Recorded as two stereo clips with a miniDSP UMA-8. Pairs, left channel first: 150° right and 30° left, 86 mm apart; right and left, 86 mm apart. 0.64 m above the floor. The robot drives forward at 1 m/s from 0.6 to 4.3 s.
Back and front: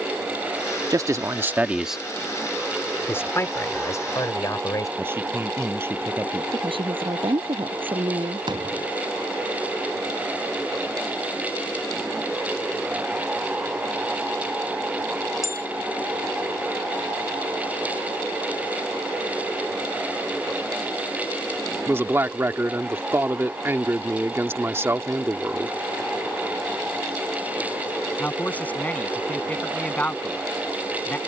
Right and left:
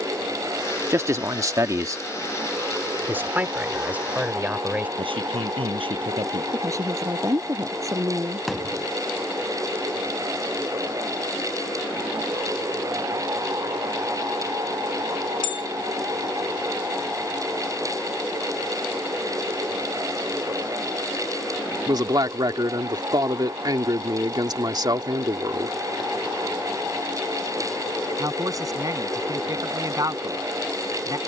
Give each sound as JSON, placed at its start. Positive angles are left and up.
{"t": 0.9, "sound": "a man speaking", "azimuth_deg": 50}
{"t": 5.0, "sound": "a man speaking", "azimuth_deg": 95}
{"t": 6.5, "sound": "a woman speaking", "azimuth_deg": 40}
{"t": 8.5, "sound": "a thud", "azimuth_deg": 0}
{"t": 15.4, "sound": "a bell", "azimuth_deg": -95}
{"t": 21.9, "sound": "a man speaking", "azimuth_deg": 85}
{"t": 28.2, "sound": "a man speaking", "azimuth_deg": 140}